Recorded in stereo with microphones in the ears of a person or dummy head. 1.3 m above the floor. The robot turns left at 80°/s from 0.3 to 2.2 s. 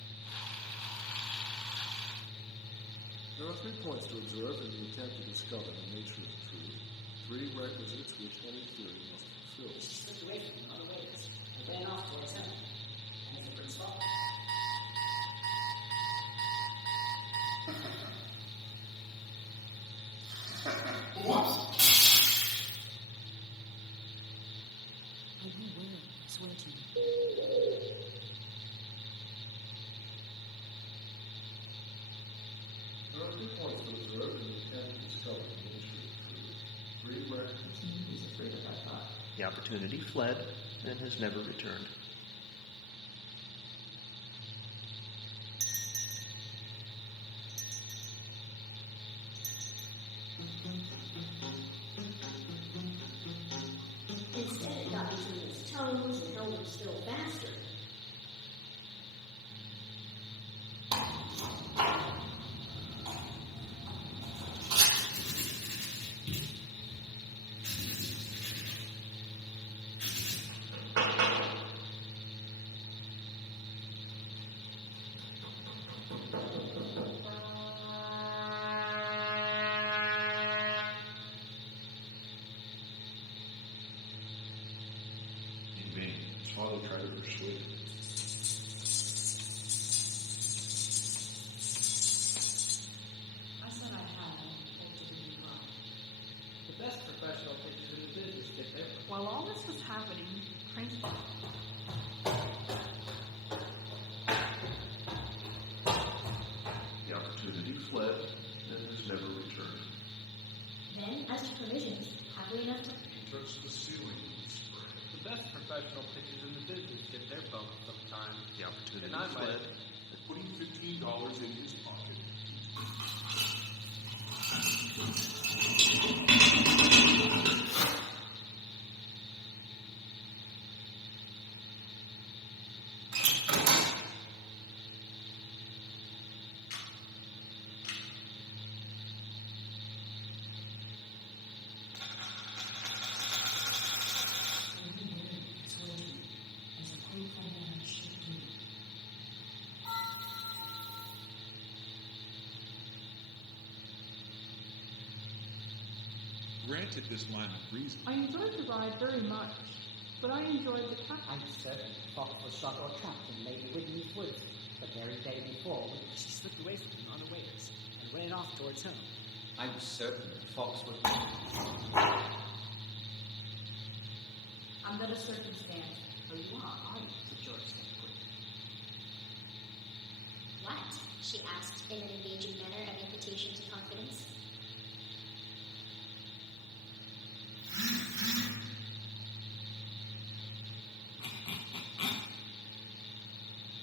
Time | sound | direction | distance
3.4 | a man speaking | 15° left (ahead or behind) | 0.9 m
9.7 | a man speaking | 60° left (ahead or behind) | 3 m
14.0 | an alarm clock | 55° right (ahead or behind) | 0.9 m
17.7 | laughter | 25° right (ahead or behind) | 1.7 m
21.1 | breaking glass | centre (ahead or behind) | 3.5 m
25.4 | a woman speaking | 65° right (ahead or behind) | 0.5 m
26.9 | a bird | 65° right (ahead or behind) | 1.6 m
33.1 | a man speaking | 60° left (ahead or behind) | 3 m
37.6 | a woman speaking | 80° left | 1.2 m
39.4 | a man speaking | 40° left (ahead or behind) | 0.5 m
45.6 | a doorbell | 15° right (ahead or behind) | 0.6 m
50.4 | a guitar | 35° left (ahead or behind) | 1.5 m
54.3 | a woman speaking | 5° right (ahead or behind) | 2.0 m
60.9 | tearing paper | 30° right (ahead or behind) | 2.5 m
64.9 | writing | 5° left (ahead or behind) | 3.5 m
70.5 | hammering | 55° right (ahead or behind) | 0.8 m
77.2 | a trumpet | 25° right (ahead or behind) | 1.9 m
85.8 | a man speaking | 40° right (ahead or behind) | 1.0 m
87.9 | a bell | 55° left (ahead or behind) | 0.6 m
93.6 | a woman speaking | 65° right (ahead or behind) | 1.5 m
96.7 | a man speaking | 65° left (ahead or behind) | 1.2 m
99.1 | a woman speaking | 5° right (ahead or behind) | 0.7 m
101.0 | running footsteps | 10° left (ahead or behind) | 2.5 m
107.1 | a man speaking | 55° left (ahead or behind) | 1.5 m
110.9 | a woman speaking | 75° left (ahead or behind) | 1.8 m
113.0 | a man speaking | 75° left (ahead or behind) | 3 m
115.1 | a man speaking | 10° left (ahead or behind) | 1.4 m
118.6 | a man speaking | 55° left (ahead or behind) | 0.5 m
120.3 | a man speaking | 60° left (ahead or behind) | 1.6 m
122.8 | a rattle | 40° right (ahead or behind) | 3.5 m
127.7 | a whoosh | 25° left (ahead or behind) | 3 m
133.1 | a door slam | 70° right (ahead or behind) | 1.0 m
136.7 | a camera shutter | 45° left (ahead or behind) | 2.5 m
141.9 | a dropped coin | centre (ahead or behind) | 0.9 m
144.7 | a woman speaking | 45° left (ahead or behind) | 4 m
149.8 | a bell | 25° left (ahead or behind) | 3.5 m
156.6 | a man speaking | 40° right (ahead or behind) | 0.5 m
158.1 | a woman speaking | 80° right | 0.5 m
161.3 | a man speaking | 20° right (ahead or behind) | 0.7 m
166.1 | a man speaking | 70° left (ahead or behind) | 0.6 m
169.6 | a man speaking | centre (ahead or behind) | 1.5 m
171.0 | tearing paper | 20° left (ahead or behind) | 3 m
174.8 | a woman speaking | 75° left (ahead or behind) | 1.2 m
176.3 | a woman speaking | 5° left (ahead or behind) | 1.6 m
180.6 | a woman speaking | 5° right (ahead or behind) | 1.8 m
187.6 | a phone buzzing | 25° right (ahead or behind) | 3.5 m
191.2 | a zipper | 30° left (ahead or behind) | 0.9 m